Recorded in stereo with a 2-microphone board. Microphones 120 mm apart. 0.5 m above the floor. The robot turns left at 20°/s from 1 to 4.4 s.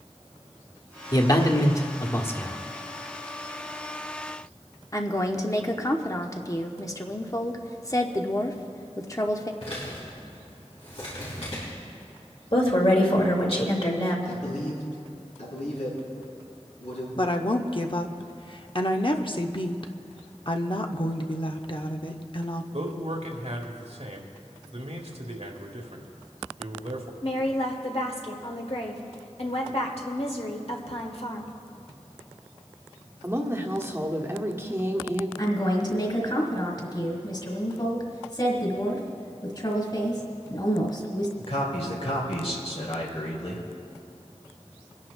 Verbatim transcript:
The abandonment of Moscow. I'm going to make a confidant of you, Mister Wingfold, said the dwarf with troubled face. Both were ready for her when she entered Neb. I believe, I believe it would have... But I won't give up, and I never say beat. I'm not going to be laughed out of it, and I'll... Both work in hand with the same. The means to the end were different. We will therefore... Mary left the basket on the grave and went back to the misery of Pine Farm. Among the household of every king and... I'm going to make a confidant of you, Mister Wingfold, said the dwarf with troubled face and almost wisdom. Copies, the copies, said I hurriedly.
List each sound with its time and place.
1.1 s a man speaking: 30° left (ahead or behind), 1.3 m; by 2.6 s 15° left (ahead or behind), 1.3 m
4.9 s a woman speaking: 25° left (ahead or behind), 0.9 m
9.6 s a man speaking: 55° left (ahead or behind), 5.5 m
12.5 s a woman speaking: 50° left (ahead or behind), 2 m
14.2 s a man speaking: 65° left (ahead or behind), 5.5 m
17.2 s a woman speaking: 45° left (ahead or behind), 0.8 m
22.7 s a man speaking: 65° right (ahead or behind), 1.9 m
27.2 s a woman speaking: 55° left (ahead or behind), 1.8 m
33.2 s a woman speaking: 20° right (ahead or behind), 1.4 m
35.4 s a woman speaking: 35° left (ahead or behind), 2.5 m
41.4 s a man speaking: 55° left (ahead or behind), 2.5 m